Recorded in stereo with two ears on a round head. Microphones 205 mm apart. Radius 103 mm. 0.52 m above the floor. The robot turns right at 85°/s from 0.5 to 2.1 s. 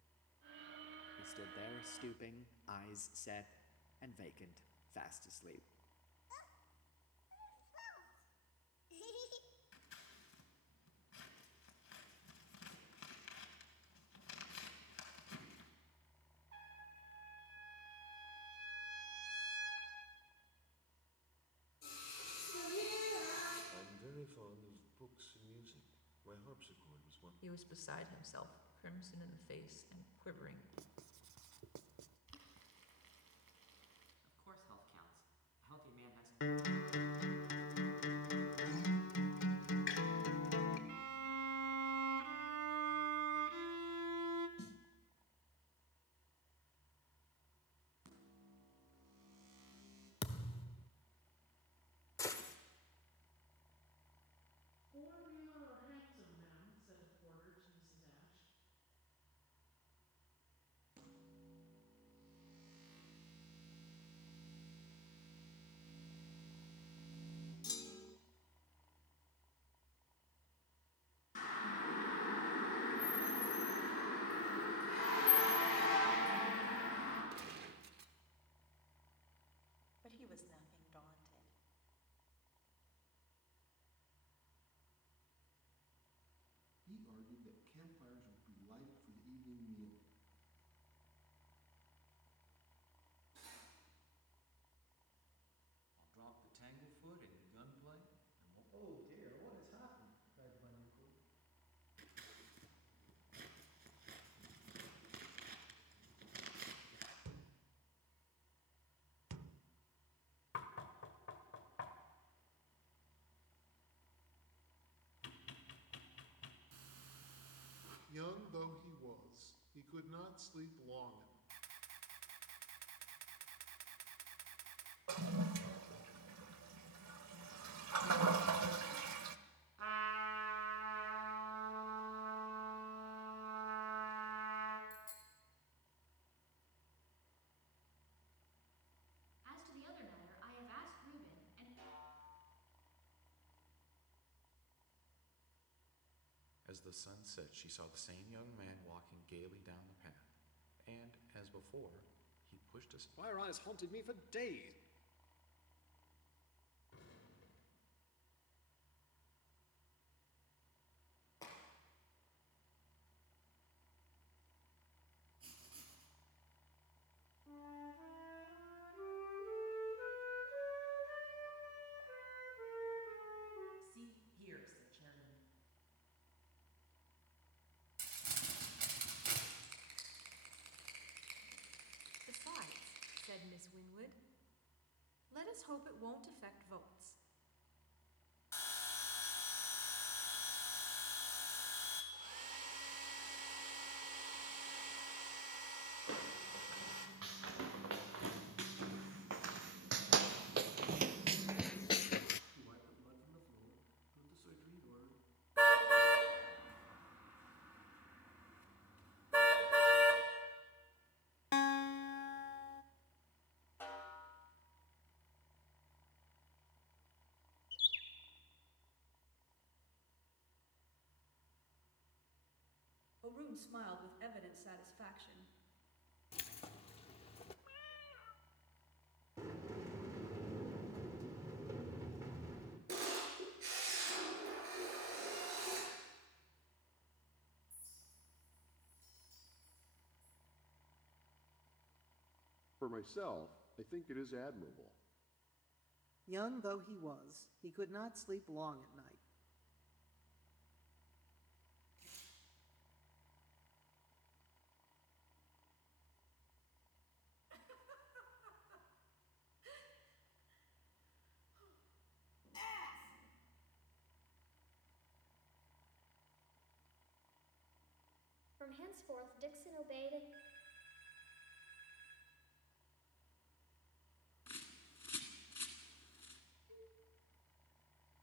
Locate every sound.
1.2 s a man speaking: 15° left, 0.8 m; by 5.7 s 90° left, 0.8 m
6.3 s a child speaking: 65° left (ahead or behind), 1.1 m
9.7 s scissors: 60° left (ahead or behind), 2.5 m
16.5 s a trumpet: 55° right (ahead or behind), 5.5 m
21.8 s singing: 40° left (ahead or behind), 9 m
23.7 s a man speaking: 10° right (ahead or behind), 2 m
27.4 s a woman speaking: 60° left (ahead or behind), 1.7 m
30.7 s writing: 85° right, 0.6 m
32.3 s boiling: 65° right (ahead or behind), 3 m
34.2 s a man speaking: 60° right (ahead or behind), 4 m
36.4 s a guitar: 60° left (ahead or behind), 1.5 m
40.9 s a violin: 75° right (ahead or behind), 1.5 m
44.6 s a snare drum: 45° left (ahead or behind), 1.1 m
48.0 s a microwave: 75° right (ahead or behind), 4.5 m
50.2 s a thud: 25° left (ahead or behind), 0.8 m
52.2 s a gunshot: 15° left (ahead or behind), 1.3 m
54.9 s a woman speaking: centre (ahead or behind), 8.5 m
61.0 s a microwave: 40° right (ahead or behind), 9 m
67.6 s a clunk: 15° left (ahead or behind), 1.0 m
71.3 s a siren: 35° left (ahead or behind), 7 m; by 77.2 s 45° left (ahead or behind), 9.5 m
77.3 s a gunshot: 45° right (ahead or behind), 1.3 m
80.0 s a woman speaking: 5° left (ahead or behind), 3 m
86.9 s a man speaking: 30° right (ahead or behind), 5 m
93.3 s cutlery clinking: 55° right (ahead or behind), 9.5 m
96.0 s a man speaking: 70° right (ahead or behind), 3 m
98.7 s a man speaking: 50° right (ahead or behind), 3.5 m
102.0 s scissors: 45° right (ahead or behind), 2.5 m
107.2 s a thud: 75° right (ahead or behind), 0.7 m
110.5 s knocking: 50° left (ahead or behind), 1.6 m
116.7 s breathing: 85° right, 2.5 m
118.1 s a man speaking: 55° right (ahead or behind), 1.9 m
121.5 s a camera shutter: 80° right, 1.0 m
125.1 s a toilet flushing: 80° right, 1.0 m
129.8 s a trumpet: 65° right (ahead or behind), 3.5 m
134.9 s a bicycle bell: 15° left (ahead or behind), 3.5 m
139.4 s a woman speaking: 55° right (ahead or behind), 5.5 m
141.8 s a snare drum: 55° right (ahead or behind), 8 m
146.7 s a man speaking: 65° right (ahead or behind), 1.5 m
153.2 s a man speaking: 40° left (ahead or behind), 0.9 m
156.9 s an explosion: 55° left (ahead or behind), 2 m
161.4 s a crack: 15° left (ahead or behind), 5 m
165.4 s writing: 25° right (ahead or behind), 3.5 m
167.5 s a flute: centre (ahead or behind), 9.5 m
173.8 s a woman speaking: 70° right (ahead or behind), 3.5 m
178.0 s crumpling: 40° right (ahead or behind), 3.5 m
179.5 s a finger snap: 75° right (ahead or behind), 4.5 m
182.3 s a woman speaking: 65° right (ahead or behind), 1.7 m
188.5 s a bell: 10° left (ahead or behind), 1.9 m
192.1 s a hair dryer: 35° right (ahead or behind), 2.0 m
196.1 s footsteps: 65° right (ahead or behind), 4.5 m; by 202.4 s 50° left (ahead or behind), 0.7 m
202.6 s a man speaking: 75° right (ahead or behind), 5 m
205.6 s a car horn: 10° right (ahead or behind), 3 m
211.5 s a guitar: 45° left (ahead or behind), 0.7 m
213.8 s a snare drum: 10° left (ahead or behind), 3 m
217.7 s a bird: 20° left (ahead or behind), 0.6 m
223.2 s a woman speaking: 50° right (ahead or behind), 2.5 m
226.3 s keys jangling: 25° left (ahead or behind), 0.7 m
227.6 s a cat meowing: 65° left (ahead or behind), 0.9 m
229.4 s a sliding door: 15° right (ahead or behind), 1.9 m
232.9 s a camera shutter: 65° right (ahead or behind), 7 m
237.7 s a clink: 10° right (ahead or behind), 8.5 m
242.8 s a man speaking: 5° left (ahead or behind), 0.6 m
246.3 s a man speaking: 10° right (ahead or behind), 0.6 m
252.0 s tearing paper: 30° right (ahead or behind), 4 m
257.5 s a giggle: 60° right (ahead or behind), 3 m
262.4 s a shout: 20° left (ahead or behind), 2.0 m
268.6 s a woman speaking: 30° right (ahead or behind), 1.5 m
270.3 s a phone ringing: 45° right (ahead or behind), 6 m
274.5 s a bird: 10° left (ahead or behind), 2.5 m
276.7 s a cowbell: 80° right, 4.5 m